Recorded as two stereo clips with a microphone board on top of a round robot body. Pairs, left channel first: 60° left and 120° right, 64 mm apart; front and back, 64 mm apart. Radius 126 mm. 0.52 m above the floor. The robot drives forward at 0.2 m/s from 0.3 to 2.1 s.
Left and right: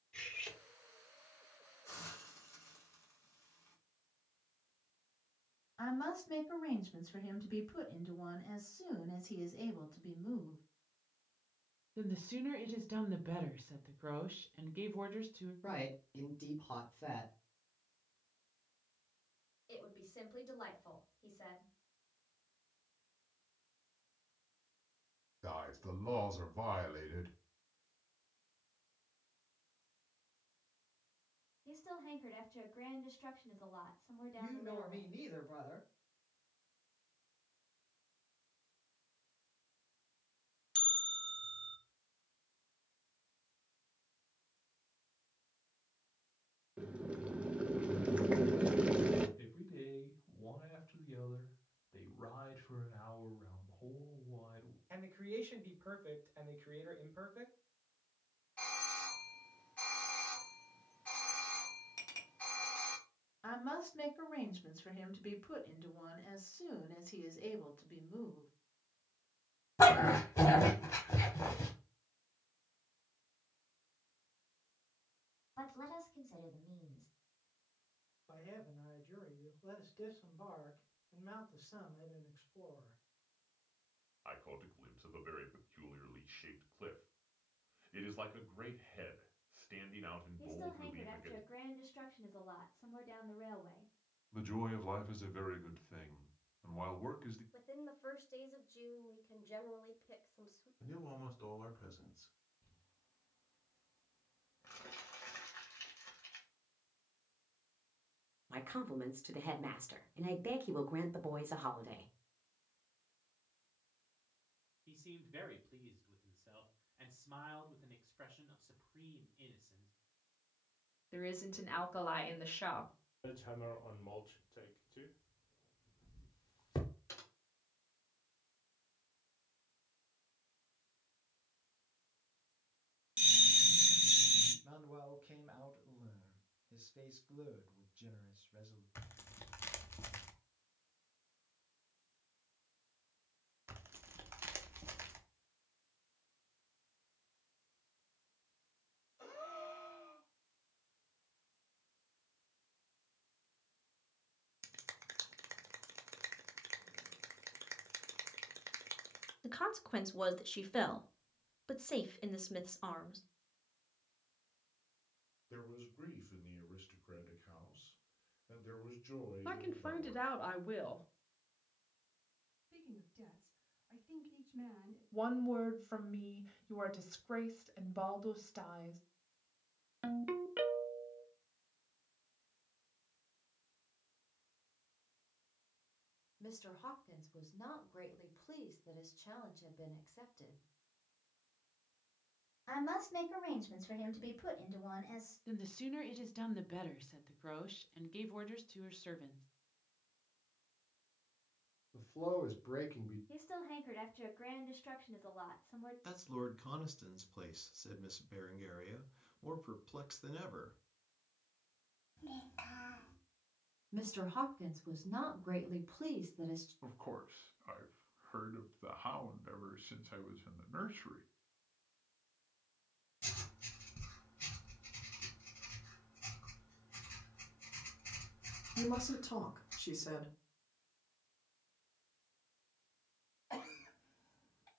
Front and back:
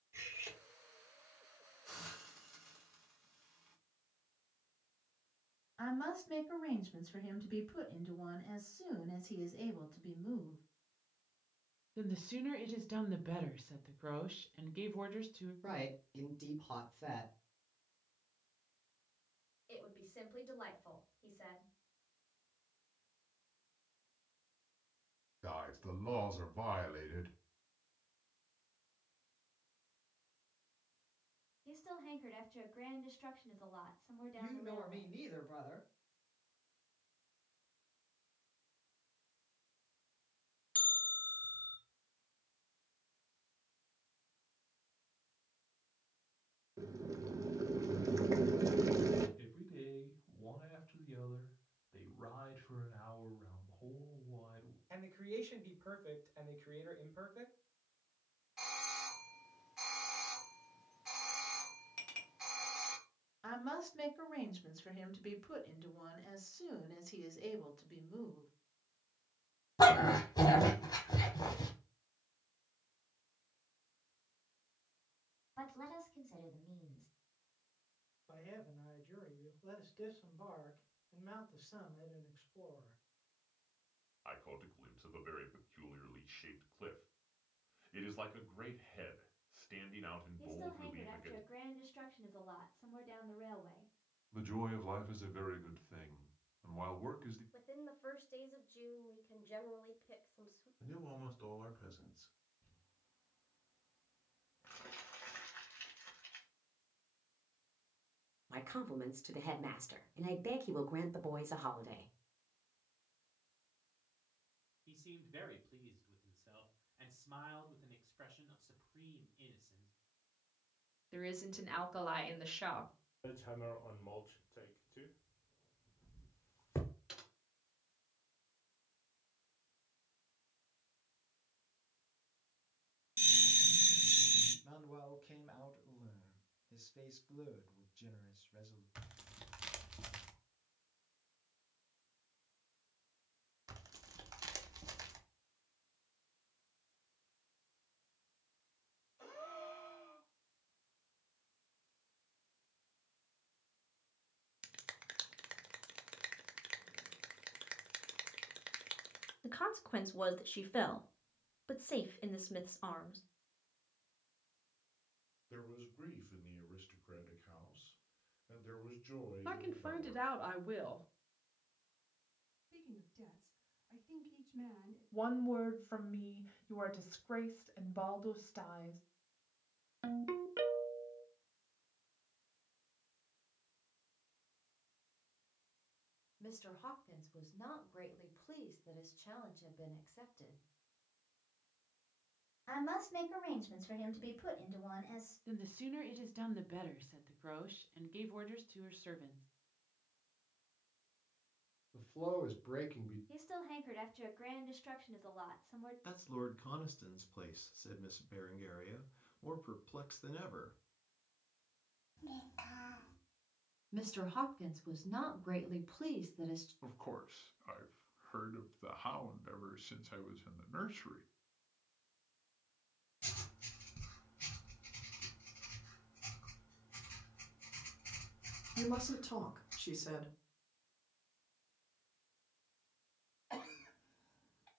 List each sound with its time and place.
0.1 s cutlery clinking: 135° left, 0.9 m; by 0.6 s 140° left, 1.0 m
1.9 s a hiss: 85° left, 1.9 m
5.8 s a woman speaking: 75° left, 2 m
12.0 s a woman speaking: 120° right, 0.7 m
15.6 s a man speaking: 90° left, 1.2 m
19.7 s a woman speaking: 65° left, 1.8 m
25.4 s a man speaking: 125° right, 1.6 m
31.6 s a woman speaking: 85° left, 2 m
34.4 s a woman speaking: 85° left, 1.8 m
40.8 s a bell: 5° right, 0.7 m
46.8 s boiling: 170° left, 0.5 m
49.4 s a man speaking: 55° left, 1.8 m
54.9 s a man speaking: 170° right, 1.6 m
58.6 s a doorbell: 105° left, 1.4 m
62.0 s a clink: 75° left, 1.4 m
63.4 s a woman speaking: 85° left, 1.2 m
69.8 s a dog barking: 15° left, 0.7 m
75.6 s a woman speaking: 80° left, 2 m
78.3 s a man speaking: 80° left, 2 m
84.2 s a man speaking: 130° right, 1.1 m
90.4 s a woman speaking: 75° left, 1.1 m
94.3 s a man speaking: 125° left, 1.0 m
97.5 s a woman speaking: 45° left, 1.0 m
100.8 s a man speaking: 85° left, 2 m
102.6 s crumpling: 50° left, 1.3 m
108.5 s a woman speaking: 160° right, 0.9 m
114.9 s a man speaking: straight behind, 1.2 m
121.1 s a woman speaking: 100° left, 1.0 m
123.2 s hammering: 50° left, 0.5 m
127.1 s typing on a keyboard: 100° left, 1.1 m
133.2 s a bell: 175° right, 1.2 m
134.6 s a man speaking: 90° right, 0.9 m
138.9 s tearing paper: 105° left, 0.5 m
143.7 s tearing paper: 170° right, 0.6 m
149.2 s a gasp: 45° left, 1.8 m
154.6 s a finger snap: 110° right, 0.5 m
159.4 s a woman speaking: 5° right, 0.7 m
165.5 s a man speaking: 55° left, 1.8 m
169.4 s a woman speaking: 120° left, 0.9 m
172.7 s a woman speaking: 175° left, 2.0 m
175.1 s a woman speaking: 15° right, 0.8 m
180.0 s a ringtone: straight behind, 0.7 m
186.4 s a woman speaking: 40° left, 0.9 m
192.7 s a woman speaking: 40° left, 1.1 m
195.5 s a woman speaking: 135° left, 0.7 m
201.9 s a man speaking: 65° left, 1.0 m
203.3 s a woman speaking: 95° left, 1.1 m
206.0 s a man speaking: 40° right, 0.8 m
212.2 s a child speaking: 25° left, 1.0 m
213.9 s a woman speaking: 120° right, 1.4 m
216.8 s a man speaking: 90° right, 0.9 m
223.2 s writing: 45° left, 1.4 m
228.8 s a woman speaking: 75° left, 1.1 m
233.5 s a cough: 75° left, 2 m